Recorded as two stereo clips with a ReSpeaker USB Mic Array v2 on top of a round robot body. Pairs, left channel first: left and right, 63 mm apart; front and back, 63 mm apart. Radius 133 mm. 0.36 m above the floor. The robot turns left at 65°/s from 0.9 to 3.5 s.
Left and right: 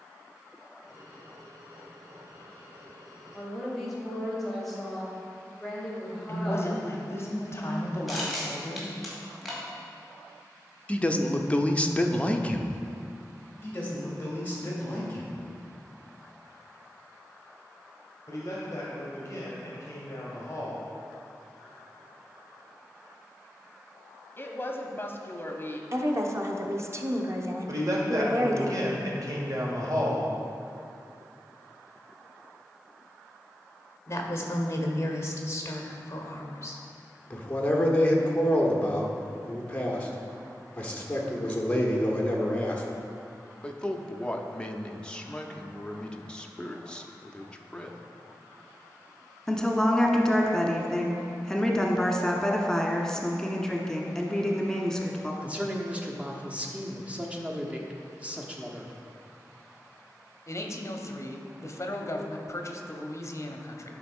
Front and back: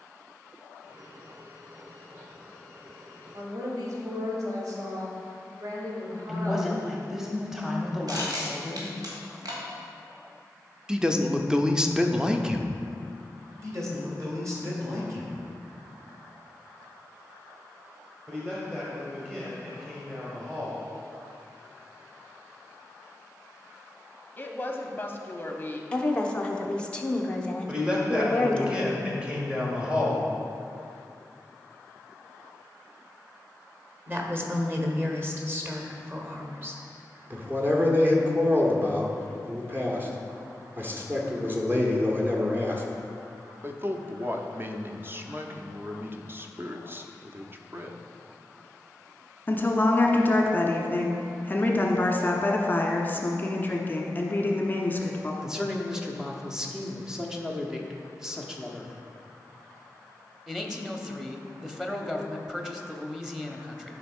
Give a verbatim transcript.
It wasn't like this time of the last quarter. She doesn't look the least bit like him. She doesn't look the least bit like him. But he left that group again and came down the hall. It wasn't muscularly. Every vessel has at least two Negroes in it, But he left who are that very group again and came down the hall. That was only the merest start for ours. If whatever they had quarreled about in the past, I suspect it was a lady, though I never asked. They thought the white men in smoking were emitting spirits with each breath. Until long after dark that evening, Henry Dunbar sat by the fire, smoking and drinking, and reading the manuscript book concerning Mister Boffin's scheme of such another date, such another. In eighteen oh three, the federal government purchased the Louisiana country,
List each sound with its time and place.
3.3 s a woman speaking: 175° right, 2.0 m; by 6.9 s 175° left, 2.0 m
6.3 s a woman speaking: 100° left, 1.1 m
8.1 s crushing: straight behind, 2 m
10.9 s a man speaking: 120° left, 0.8 m
13.6 s a man speaking: 145° left, 3 m
18.3 s a man speaking: 125° left, 1.8 m
24.4 s a woman speaking: 55° left, 0.9 m
25.9 s a woman speaking: 70° right, 1.2 m
27.7 s a man speaking: 110° right, 2 m
34.1 s a woman speaking: 130° left, 1.5 m
37.3 s a man speaking: 150° left, 1.5 m
43.6 s a man speaking: 155° left, 0.9 m
49.5 s a woman speaking: 15° left, 1.3 m
55.4 s a man speaking: 120° right, 1.2 m
60.5 s a man speaking: 100° left, 1.1 m